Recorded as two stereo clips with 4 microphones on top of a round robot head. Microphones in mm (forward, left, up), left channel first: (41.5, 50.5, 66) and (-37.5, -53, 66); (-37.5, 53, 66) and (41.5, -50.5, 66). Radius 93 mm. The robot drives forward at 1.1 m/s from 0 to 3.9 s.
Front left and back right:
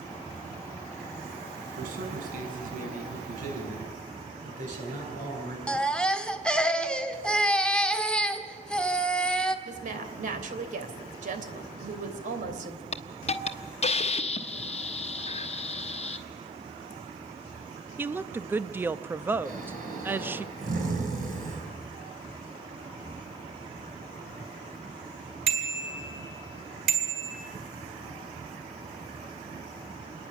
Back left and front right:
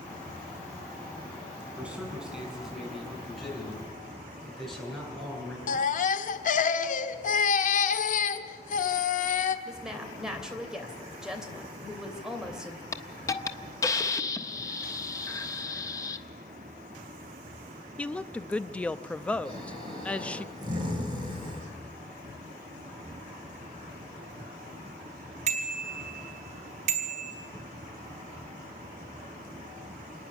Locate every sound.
1.8 s a man speaking: 135° right, 6 m; by 5.6 s 145° right, 8 m
5.7 s a baby crying: 135° left, 1.1 m
9.7 s a woman speaking: 140° right, 3 m
12.9 s a hiss: 65° left, 1.3 m
18.0 s a woman speaking: 170° right, 0.7 m
19.4 s snoring: 105° right, 6.5 m
25.5 s a bicycle bell: 85° right, 4 m